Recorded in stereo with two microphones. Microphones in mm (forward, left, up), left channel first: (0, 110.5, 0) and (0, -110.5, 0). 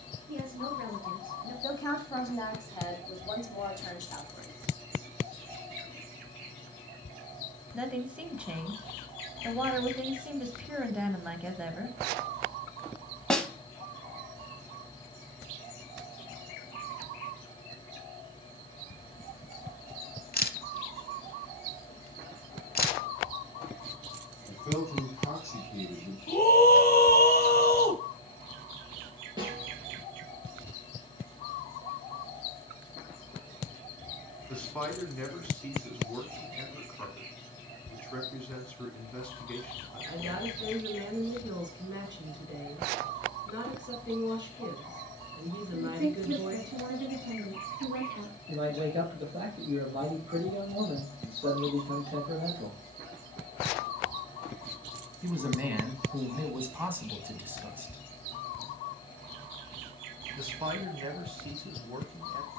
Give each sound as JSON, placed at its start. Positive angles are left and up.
{"t": 0.3, "sound": "a woman speaking", "side_deg": -40, "distance_m": 2.5}
{"t": 1.6, "sound": "a woman speaking", "side_deg": 15, "distance_m": 1.5}
{"t": 7.7, "sound": "a woman speaking", "side_deg": -5, "distance_m": 1.0}
{"t": 13.3, "sound": "a snare drum", "side_deg": 5, "distance_m": 0.8}
{"t": 18.9, "sound": "a camera shutter", "side_deg": 45, "distance_m": 0.7}
{"t": 24.5, "sound": "a man speaking", "side_deg": 15, "distance_m": 3.5}
{"t": 26.3, "sound": "a scream", "side_deg": 45, "distance_m": 1.4}
{"t": 29.4, "sound": "a snare drum", "side_deg": -20, "distance_m": 3.0}
{"t": 34.5, "sound": "a man speaking", "side_deg": 5, "distance_m": 1.9}
{"t": 40.1, "sound": "a woman speaking", "side_deg": -20, "distance_m": 3.0}
{"t": 45.7, "sound": "a woman speaking", "side_deg": -50, "distance_m": 1.5}
{"t": 48.5, "sound": "a man speaking", "side_deg": -25, "distance_m": 3.5}
{"t": 55.2, "sound": "a man speaking", "side_deg": -10, "distance_m": 1.2}
{"t": 60.4, "sound": "a man speaking", "side_deg": -25, "distance_m": 1.1}